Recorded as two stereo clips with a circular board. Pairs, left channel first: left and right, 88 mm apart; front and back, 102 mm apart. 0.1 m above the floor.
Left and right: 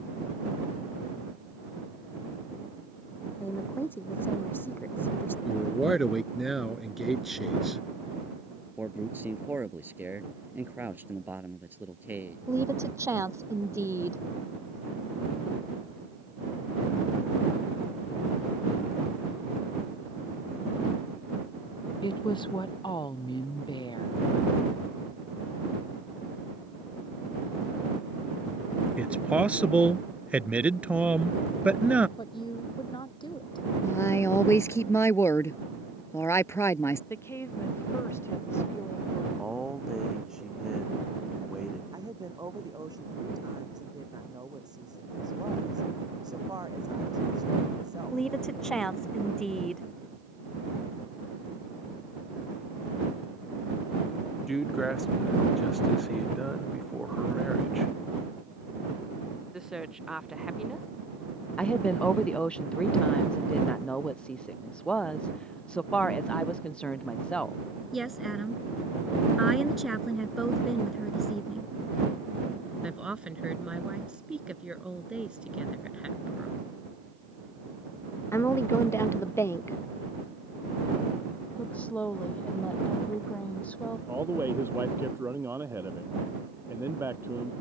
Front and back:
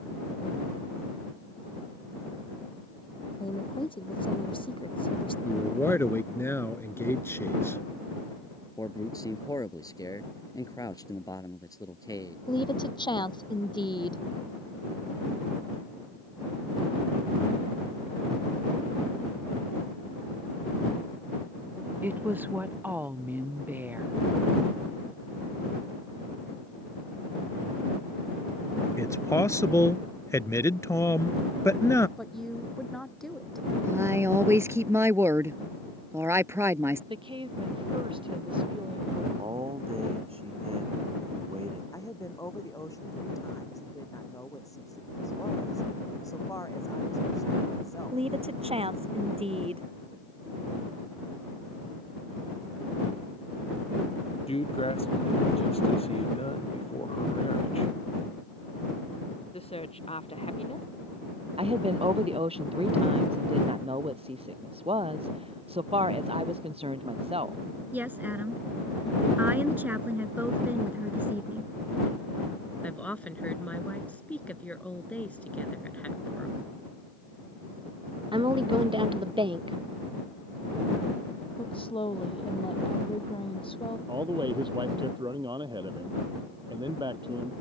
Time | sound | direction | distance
3.4 | a woman speaking | 25° left | ?
5.5 | a man speaking | 5° right | ?
8.8 | a man speaking | 30° right | ?
12.5 | a woman speaking | 35° right | ?
22.0 | a woman speaking | 110° left | ?
29.0 | a man speaking | 30° right | ?
32.2 | a woman speaking | 85° left | ?
33.8 | a woman speaking | 130° left | ?
37.1 | a woman speaking | 150° left | ?
39.4 | a man speaking | 170° right | ?
41.9 | a woman speaking | 55° right | ?
48.1 | a woman speaking | 175° left | ?
54.5 | a man speaking | straight ahead | ?
59.5 | a woman speaking | 5° right | ?
61.6 | a woman speaking | 170° left | ?
67.9 | a woman speaking | 175° right | ?
72.8 | a woman speaking | 40° right | ?
78.3 | a woman speaking | 150° left | ?
81.6 | a woman speaking | 20° left | ?
84.1 | a man speaking | 145° right | ?